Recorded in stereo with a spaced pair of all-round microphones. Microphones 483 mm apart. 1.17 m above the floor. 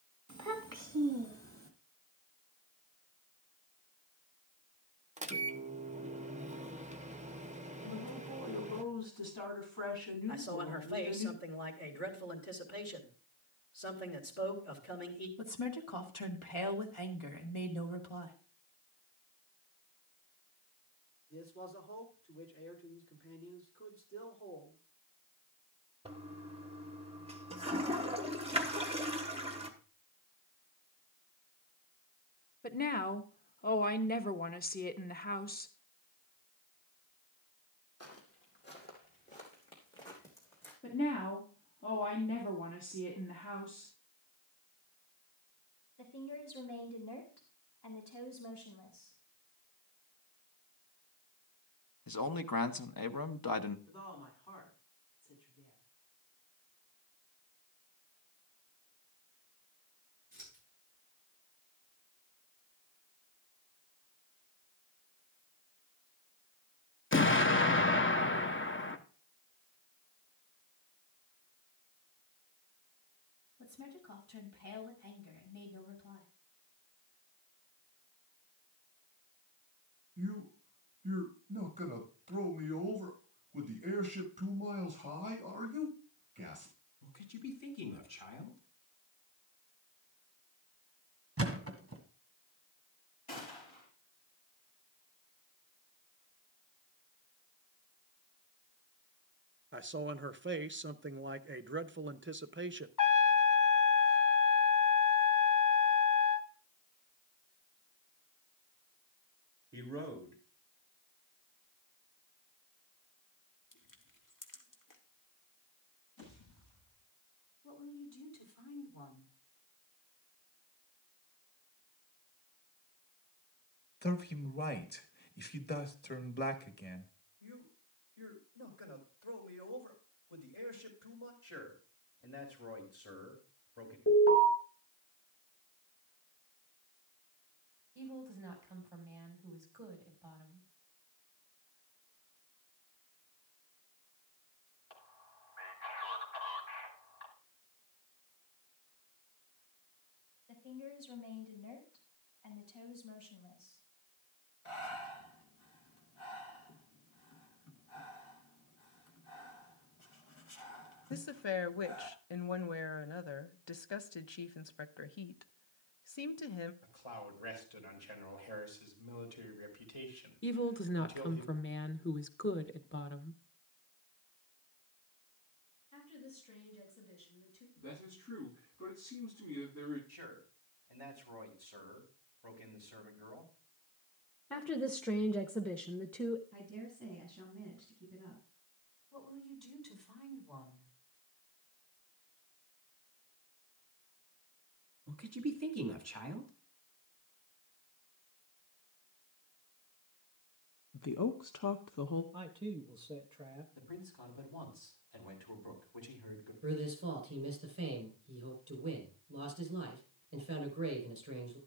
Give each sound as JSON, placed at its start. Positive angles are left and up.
{"t": 0.3, "sound": "a child speaking", "side_deg": -35, "distance_m": 1.3}
{"t": 5.2, "sound": "a microwave", "side_deg": -15, "distance_m": 0.6}
{"t": 7.8, "sound": "a woman speaking", "side_deg": 60, "distance_m": 8.5}
{"t": 10.3, "sound": "a man speaking", "side_deg": 45, "distance_m": 2.5}
{"t": 15.4, "sound": "a woman speaking", "side_deg": 80, "distance_m": 1.8}
{"t": 21.3, "sound": "a man speaking", "side_deg": 25, "distance_m": 3.0}
{"t": 26.1, "sound": "a toilet flushing", "side_deg": -10, "distance_m": 1.2}
{"t": 32.6, "sound": "a woman speaking", "side_deg": 20, "distance_m": 0.8}
{"t": 38.0, "sound": "footsteps", "side_deg": 30, "distance_m": 2.0}
{"t": 40.8, "sound": "a woman speaking", "side_deg": 25, "distance_m": 2.0}
{"t": 46.0, "sound": "a woman speaking", "side_deg": 55, "distance_m": 1.7}
{"t": 52.1, "sound": "a man speaking", "side_deg": 45, "distance_m": 0.9}
{"t": 53.9, "sound": "a woman speaking", "side_deg": 10, "distance_m": 8.5}
{"t": 60.3, "sound": "scissors", "side_deg": 50, "distance_m": 8.5}
{"t": 67.1, "sound": "an explosion", "side_deg": 25, "distance_m": 0.8}
{"t": 73.6, "sound": "a woman speaking", "side_deg": 35, "distance_m": 6.0}
{"t": 80.2, "sound": "a man speaking", "side_deg": -15, "distance_m": 6.0}
{"t": 87.0, "sound": "a woman speaking", "side_deg": 85, "distance_m": 5.0}
{"t": 91.4, "sound": "a thud", "side_deg": -30, "distance_m": 1.5}
{"t": 93.3, "sound": "a gunshot", "side_deg": 75, "distance_m": 5.5}
{"t": 99.7, "sound": "a man speaking", "side_deg": -25, "distance_m": 0.6}
{"t": 103.0, "sound": "a trumpet", "side_deg": 40, "distance_m": 0.7}
{"t": 109.7, "sound": "a man speaking", "side_deg": -25, "distance_m": 3.0}
{"t": 113.7, "sound": "crushing", "side_deg": 40, "distance_m": 1.2}
{"t": 116.2, "sound": "a pop", "side_deg": 75, "distance_m": 6.0}
{"t": 117.6, "sound": "a woman speaking", "side_deg": 40, "distance_m": 3.5}
{"t": 124.0, "sound": "a man speaking", "side_deg": 20, "distance_m": 1.2}
{"t": 127.4, "sound": "a man speaking", "side_deg": 80, "distance_m": 4.5}
{"t": 131.4, "sound": "a man speaking", "side_deg": 30, "distance_m": 2.5}
{"t": 134.1, "sound": "an alarm", "side_deg": 30, "distance_m": 5.0}
{"t": 137.9, "sound": "a woman speaking", "side_deg": -5, "distance_m": 5.5}
{"t": 144.9, "sound": "a man speaking", "side_deg": 70, "distance_m": 3.0}
{"t": 150.5, "sound": "a woman speaking", "side_deg": 75, "distance_m": 5.5}
{"t": 154.7, "sound": "breathing", "side_deg": 80, "distance_m": 1.5}
{"t": 161.1, "sound": "a woman speaking", "side_deg": 65, "distance_m": 0.7}
{"t": 166.8, "sound": "a man speaking", "side_deg": 80, "distance_m": 4.0}
{"t": 170.4, "sound": "a woman speaking", "side_deg": 25, "distance_m": 0.8}
{"t": 175.9, "sound": "a woman speaking", "side_deg": 15, "distance_m": 6.5}
{"t": 177.8, "sound": "a man speaking", "side_deg": 30, "distance_m": 8.5}
{"t": 180.1, "sound": "a man speaking", "side_deg": 75, "distance_m": 3.5}
{"t": 184.5, "sound": "a woman speaking", "side_deg": 5, "distance_m": 0.8}
{"t": 186.5, "sound": "a woman speaking", "side_deg": -20, "distance_m": 7.5}
{"t": 189.1, "sound": "a woman speaking", "side_deg": 0, "distance_m": 5.5}
{"t": 195.1, "sound": "a woman speaking", "side_deg": -30, "distance_m": 2.0}
{"t": 200.9, "sound": "a woman speaking", "side_deg": 40, "distance_m": 0.6}
{"t": 202.3, "sound": "a man speaking", "side_deg": -10, "distance_m": 0.8}
{"t": 203.8, "sound": "a man speaking", "side_deg": 65, "distance_m": 3.5}
{"t": 206.6, "sound": "a man speaking", "side_deg": -30, "distance_m": 4.5}